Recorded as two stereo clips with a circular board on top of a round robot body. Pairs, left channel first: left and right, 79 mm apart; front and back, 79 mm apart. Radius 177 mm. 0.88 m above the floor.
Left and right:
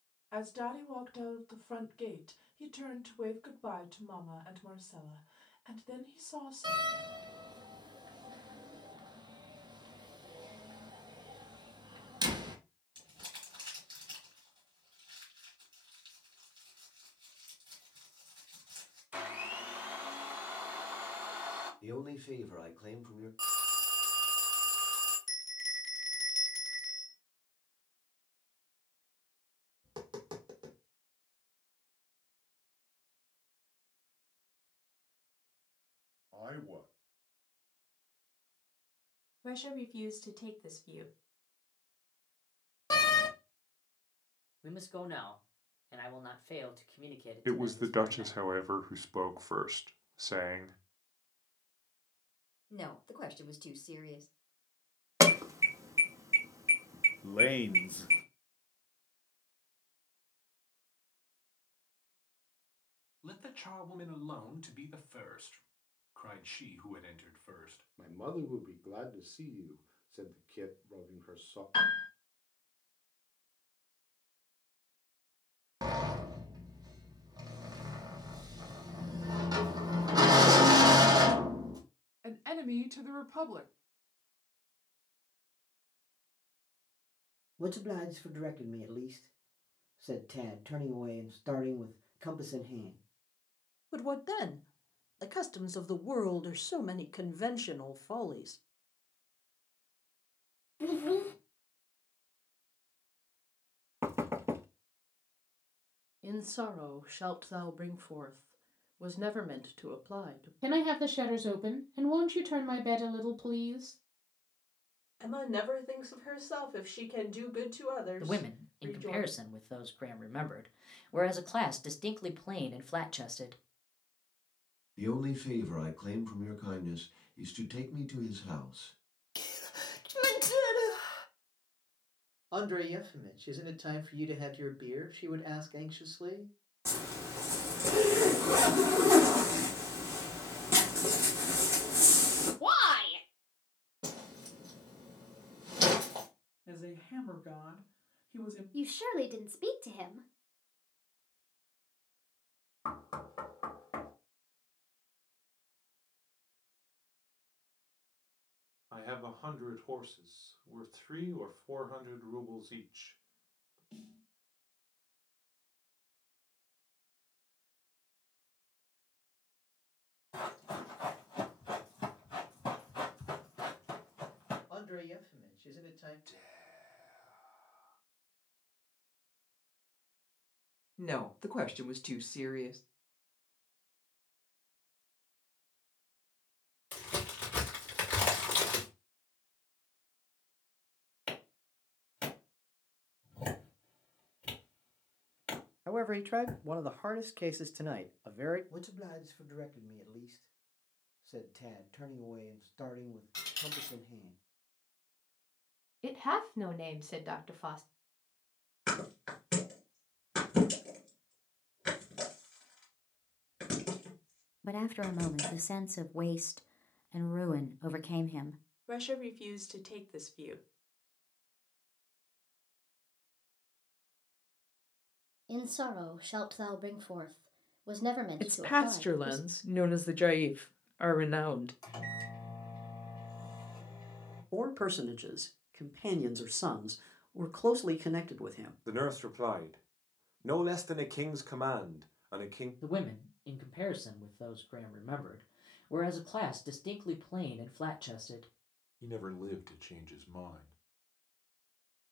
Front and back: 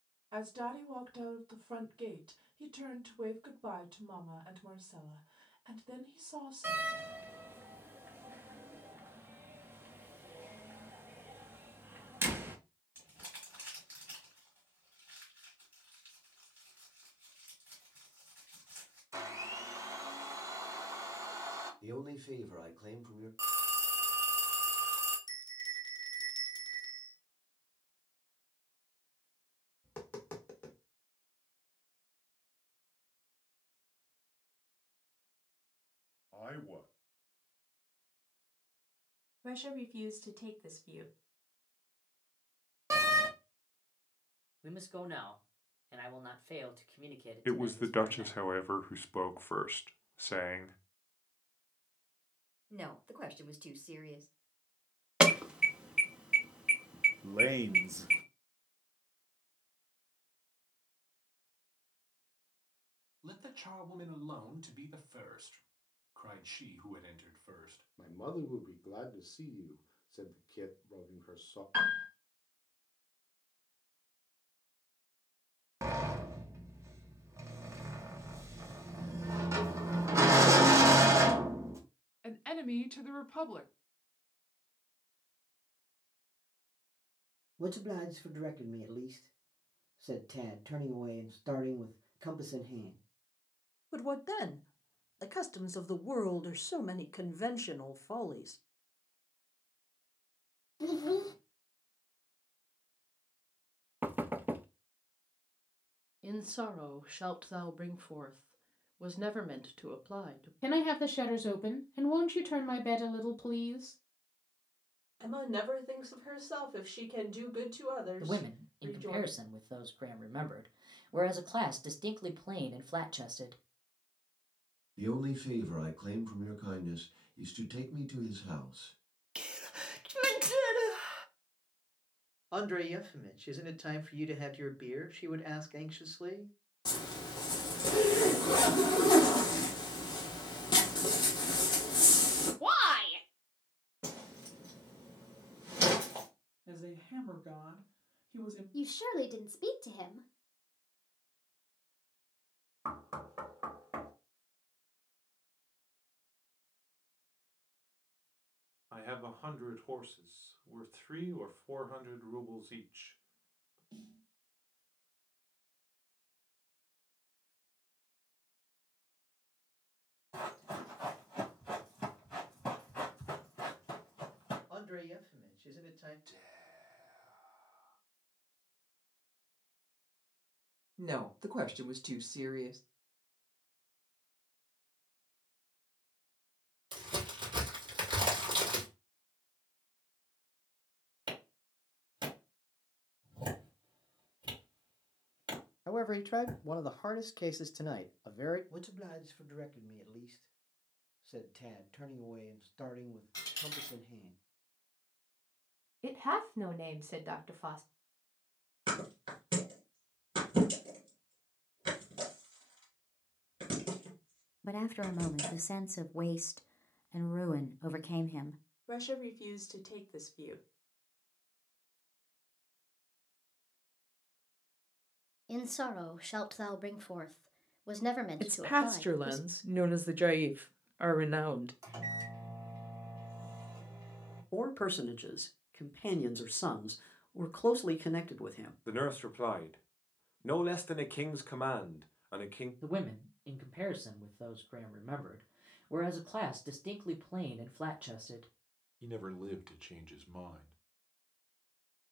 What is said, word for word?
As Daddy walked out the front gate, he turned to wave goodbye to Mama and Marcella, and then he saw something. The only favour I claim from your... I what? Russia refused to take this view. We must go now, and I will not fail to communicate it to It was the Duchess, however, who spoke first, saying... No, the question was too serious. Lanes. Let the charwoman alone to be the first, cried she who had entered first. My mother will be glad to see you, said the kit, rubbing her soft. An enemy to the Republic. Much obliged for directing me, at least, said Tad, turning away and starting with compass in hand. But what then? The customs of the world are so many conventional follies. In sorrow shalt thou bring forth was never meant to apply to... Can I have the shutters open, and won't you turn my bed a little, please? Emma never thinks of herself if she can do good to others. The women, in Rejoice. comparison with those Graham remembered, were as a class distinctly plain and flat-chested. The only favour I claim from your kindness is to take me to his house. Andrei Yefimich, isn't it time for you to have your beer? She would ask anxiously. Why? As a hammer god, he was in... You surely didn't speak to him. I have a hundred horses, worth three or four hundred rubles each. Andrei Yefimich, isn't it time to... No, the question was too serious. However, he tried one of the hardest cases tonight, a very... Much obliged for directing me, at least, said Tad, turning away and starting with compass in hand. It hath no name, said Doctor Foster. But after a moment, the sense of waste and ruin overcame him. Russia refused to take this view. In sorrow shalt thou bring forth was never meant its to apply. Its pasture lands, known as the Jaiv, are renowned. Four personages, companions or sons, were closely connected with him. The nurse replied, no less than a king's command, and a king... The women, in comparison with those Graham remembered, were as a class distinctly plain and flat-chested. He never lived to change his mind.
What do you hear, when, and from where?
0.3 s a woman speaking: straight behind, 1.6 m
6.6 s a door slam: 115° right, 0.6 m
12.9 s crumpling: 110° right, 1.2 m
19.1 s a blender: 155° right, 1.2 m
21.8 s a man speaking: 165° left, 2.0 m
23.4 s a phone ringing: 130° right, 0.6 m
25.3 s a bell: straight ahead, 1.1 m
29.8 s tapping: 70° right, 0.7 m
36.3 s a man speaking: 65° right, 1.0 m
39.4 s a woman speaking: 120° left, 1.5 m
42.9 s a door slam: 130° left, 0.7 m
44.6 s a man speaking: 130° left, 1.4 m
47.5 s a man speaking: 60° right, 0.6 m
52.7 s a woman speaking: 110° left, 1.0 m
55.2 s an alarm: 105° right, 0.8 m
57.2 s a man speaking: 155° left, 0.7 m
63.2 s a man speaking: 165° left, 1.5 m
68.0 s a man speaking: 20° right, 0.8 m
71.7 s a piano: 120° left, 1.4 m
75.8 s a sliding door: 125° right, 0.7 m
82.2 s a woman speaking: 70° right, 0.9 m
87.6 s a man speaking: 155° right, 0.9 m
93.9 s a woman speaking: 50° left, 0.6 m
100.8 s a child speaking: 30° left, 0.7 m
104.0 s knocking: 125° right, 0.7 m
106.2 s a woman speaking: 120° right, 0.9 m
110.6 s a woman speaking: 60° right, 0.6 m
115.2 s a woman speaking: 145° left, 1.8 m
118.2 s a man speaking: 175° left, 0.9 m
125.0 s a man speaking: 175° left, 2 m
129.3 s a sneeze: 105° left, 0.6 m
132.5 s a man speaking: 100° right, 0.9 m
136.8 s a zipper: 30° right, 0.6 m
142.6 s a shout: 100° left, 0.6 m
144.0 s a whoosh: 120° right, 0.6 m
146.7 s a woman speaking: 150° left, 1.6 m
148.7 s a woman speaking: 25° right, 0.7 m
152.8 s knocking: 125° left, 1.3 m
158.9 s a man speaking: 120° right, 0.9 m
163.9 s a snare drum: 175° right, 1.3 m
170.3 s running footsteps: 130° left, 1.8 m; by 174.6 s 15° left, 1.2 m
174.7 s a man speaking: 130° left, 1.4 m
176.2 s whispering: 150° left, 1.5 m
181.0 s a woman speaking: 165° left, 0.8 m
186.9 s a crack: 160° left, 1.5 m
191.3 s a clap: 165° left, 1.9 m
195.9 s a man speaking: 30° right, 0.5 m
198.7 s a man speaking: 75° left, 1.1 m
203.3 s a dropped coin: 45° left, 0.9 m
206.0 s a woman speaking: 155° right, 0.9 m
208.9 s a thud: 175° left, 1.9 m
214.6 s a woman speaking: 45° left, 0.6 m
218.9 s a woman speaking: 5° right, 1.0 m
225.5 s a woman speaking: 85° right, 0.7 m
228.4 s a woman speaking: 140° left, 0.7 m
231.8 s a microwave: 130° left, 1.8 m
234.5 s a man speaking: 50° right, 0.8 m
238.9 s a man speaking: 60° right, 0.7 m
242.8 s a man speaking: 105° left, 0.6 m
249.0 s a man speaking: 105° left, 1.1 m